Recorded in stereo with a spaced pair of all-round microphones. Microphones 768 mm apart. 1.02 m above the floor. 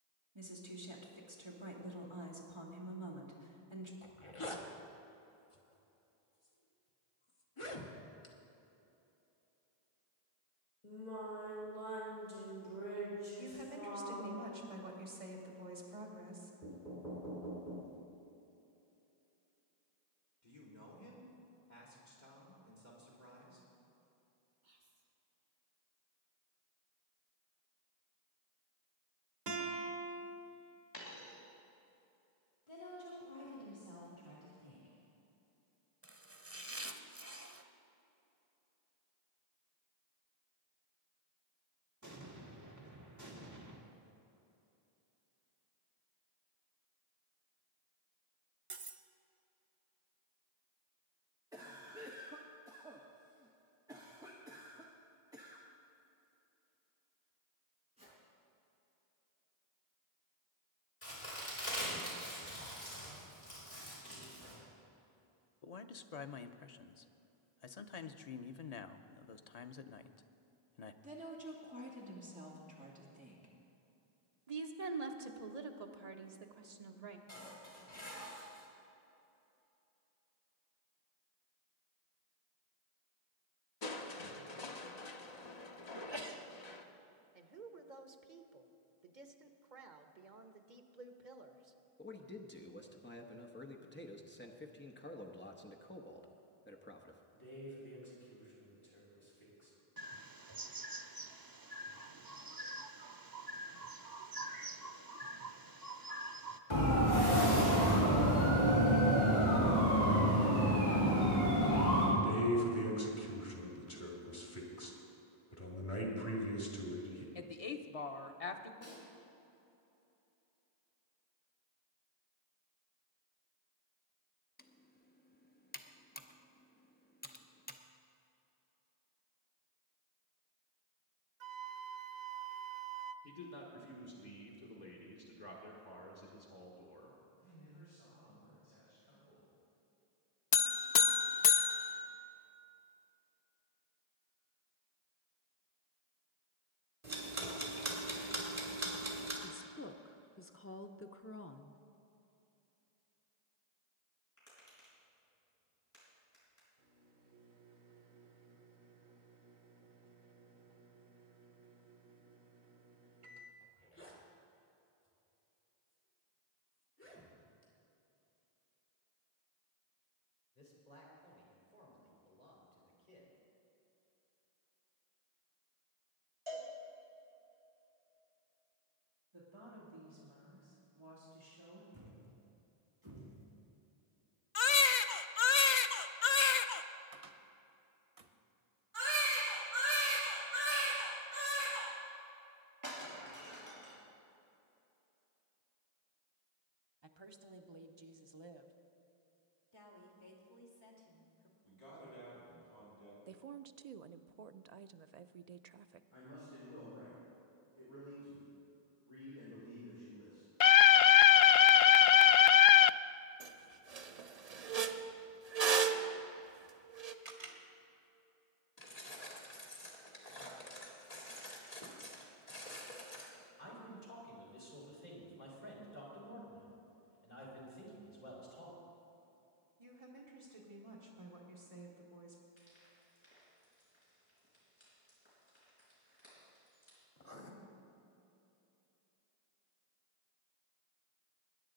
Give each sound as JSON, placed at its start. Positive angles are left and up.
{"t": 0.3, "sound": "a woman speaking", "side_deg": -35, "distance_m": 2.5}
{"t": 4.0, "sound": "a zipper", "side_deg": 40, "distance_m": 1.1}
{"t": 10.8, "sound": "singing", "side_deg": 45, "distance_m": 4.5}
{"t": 13.4, "sound": "a woman speaking", "side_deg": -65, "distance_m": 2.5}
{"t": 16.6, "sound": "knocking", "side_deg": -80, "distance_m": 3.0}
{"t": 20.4, "sound": "a man speaking", "side_deg": 70, "distance_m": 4.0}
{"t": 24.6, "sound": "whispering", "side_deg": -75, "distance_m": 3.0}
{"t": 29.5, "sound": "a guitar", "side_deg": -85, "distance_m": 2.0}
{"t": 30.9, "sound": "a dropped coin", "side_deg": 55, "distance_m": 3.0}
{"t": 32.7, "sound": "a woman speaking", "side_deg": 80, "distance_m": 2.5}
{"t": 36.0, "sound": "chopping", "side_deg": -20, "distance_m": 0.8}
{"t": 42.0, "sound": "an explosion", "side_deg": -20, "distance_m": 1.9}
{"t": 48.7, "sound": "cutlery clinking", "side_deg": -65, "distance_m": 0.8}
{"t": 51.5, "sound": "a cough", "side_deg": -5, "distance_m": 1.0}
{"t": 58.0, "sound": "a whoosh", "side_deg": -10, "distance_m": 4.5}
{"t": 61.0, "sound": "a crack", "side_deg": 45, "distance_m": 5.0}
{"t": 65.6, "sound": "a man speaking", "side_deg": 55, "distance_m": 0.7}
{"t": 71.0, "sound": "a woman speaking", "side_deg": -10, "distance_m": 2.5}
{"t": 74.5, "sound": "a woman speaking", "side_deg": -55, "distance_m": 1.1}
{"t": 77.3, "sound": "dishes clattering", "side_deg": 85, "distance_m": 3.0}
{"t": 83.8, "sound": "crushing", "side_deg": 55, "distance_m": 1.0}
{"t": 86.0, "sound": "a sneeze", "side_deg": -35, "distance_m": 1.3}
{"t": 87.3, "sound": "a woman speaking", "side_deg": -75, "distance_m": 1.2}
{"t": 92.0, "sound": "a man speaking", "side_deg": 15, "distance_m": 0.9}
{"t": 97.3, "sound": "a man speaking", "side_deg": 40, "distance_m": 5.5}
{"t": 100.0, "sound": "a bird", "side_deg": -30, "distance_m": 0.6}
{"t": 106.7, "sound": "a siren", "side_deg": 60, "distance_m": 3.0}
{"t": 112.2, "sound": "a man speaking", "side_deg": 80, "distance_m": 2.5}
{"t": 117.3, "sound": "a woman speaking", "side_deg": 50, "distance_m": 0.8}
{"t": 118.8, "sound": "a snare drum", "side_deg": 75, "distance_m": 3.0}
{"t": 124.6, "sound": "typing on a keyboard", "side_deg": 15, "distance_m": 0.6}
{"t": 131.4, "sound": "a flute", "side_deg": -65, "distance_m": 0.7}
{"t": 133.2, "sound": "a man speaking", "side_deg": 65, "distance_m": 1.6}
{"t": 137.4, "sound": "a man speaking", "side_deg": 65, "distance_m": 5.0}
{"t": 140.5, "sound": "a buzzer", "side_deg": 65, "distance_m": 0.7}
{"t": 147.0, "sound": "ticking", "side_deg": -55, "distance_m": 2.5}
{"t": 149.4, "sound": "a woman speaking", "side_deg": 20, "distance_m": 0.5}
{"t": 154.4, "sound": "tapping", "side_deg": 20, "distance_m": 5.0}
{"t": 156.8, "sound": "a microwave", "side_deg": -65, "distance_m": 1.1}
{"t": 163.6, "sound": "a zipper", "side_deg": 15, "distance_m": 2.0}
{"t": 170.6, "sound": "a man speaking", "side_deg": 85, "distance_m": 3.0}
{"t": 176.5, "sound": "a cowbell", "side_deg": -35, "distance_m": 3.0}
{"t": 179.3, "sound": "a woman speaking", "side_deg": -35, "distance_m": 2.5}
{"t": 181.9, "sound": "a thud", "side_deg": -30, "distance_m": 3.5}
{"t": 184.6, "sound": "a baby crying", "side_deg": 70, "distance_m": 0.7}
{"t": 187.1, "sound": "a cupboard door", "side_deg": -55, "distance_m": 1.0}
{"t": 188.9, "sound": "a baby crying", "side_deg": -85, "distance_m": 4.5}
{"t": 192.8, "sound": "breaking glass", "side_deg": -25, "distance_m": 4.5}
{"t": 197.0, "sound": "a woman speaking", "side_deg": -35, "distance_m": 0.8}
{"t": 199.7, "sound": "a woman speaking", "side_deg": 70, "distance_m": 2.5}
{"t": 201.6, "sound": "a man speaking", "side_deg": 55, "distance_m": 5.5}
{"t": 203.3, "sound": "a woman speaking", "side_deg": -60, "distance_m": 0.6}
{"t": 206.1, "sound": "a man speaking", "side_deg": 40, "distance_m": 4.0}
{"t": 210.6, "sound": "a scream", "side_deg": 80, "distance_m": 0.6}
{"t": 213.4, "sound": "a squeak", "side_deg": -55, "distance_m": 0.7}
{"t": 217.2, "sound": "a camera shutter", "side_deg": -40, "distance_m": 1.3}
{"t": 218.8, "sound": "keys jangling", "side_deg": 55, "distance_m": 2.0}
{"t": 223.6, "sound": "a man speaking", "side_deg": 70, "distance_m": 5.0}
{"t": 229.8, "sound": "a woman speaking", "side_deg": -45, "distance_m": 1.5}
{"t": 232.6, "sound": "frying", "side_deg": 35, "distance_m": 5.0}
{"t": 237.2, "sound": "writing", "side_deg": 70, "distance_m": 1.8}